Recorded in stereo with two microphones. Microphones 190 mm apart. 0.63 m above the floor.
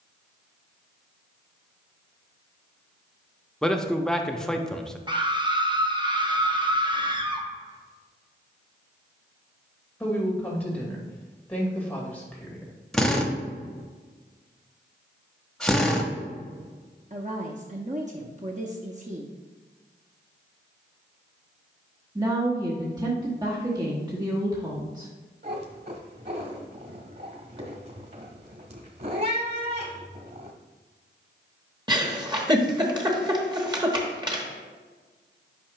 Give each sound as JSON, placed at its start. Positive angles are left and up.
{"t": 3.6, "sound": "a man speaking", "side_deg": 5, "distance_m": 0.6}
{"t": 5.1, "sound": "a scream", "side_deg": -25, "distance_m": 0.8}
{"t": 10.0, "sound": "a woman speaking", "side_deg": 10, "distance_m": 2.0}
{"t": 12.9, "sound": "a drill", "side_deg": 0, "distance_m": 0.9}
{"t": 17.1, "sound": "a woman speaking", "side_deg": -40, "distance_m": 0.7}
{"t": 22.1, "sound": "a woman speaking", "side_deg": -20, "distance_m": 1.2}
{"t": 25.4, "sound": "a cat meowing", "side_deg": -60, "distance_m": 1.4}
{"t": 31.9, "sound": "a giggle", "side_deg": -25, "distance_m": 1.1}